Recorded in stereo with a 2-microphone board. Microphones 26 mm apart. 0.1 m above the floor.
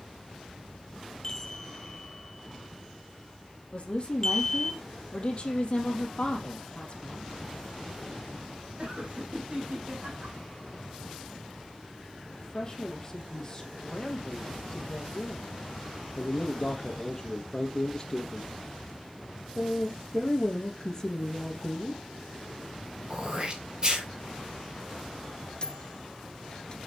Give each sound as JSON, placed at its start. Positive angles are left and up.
{"t": 1.2, "sound": "a chime", "side_deg": 20, "distance_m": 1.0}
{"t": 3.7, "sound": "a woman speaking", "side_deg": 50, "distance_m": 3.5}
{"t": 8.8, "sound": "laughter", "side_deg": -55, "distance_m": 5.5}
{"t": 12.4, "sound": "a woman speaking", "side_deg": 25, "distance_m": 3.5}
{"t": 16.2, "sound": "a man speaking", "side_deg": 25, "distance_m": 3.5}
{"t": 23.1, "sound": "throat clearing", "side_deg": -30, "distance_m": 4.0}
{"t": 25.6, "sound": "a microwave", "side_deg": 35, "distance_m": 1.1}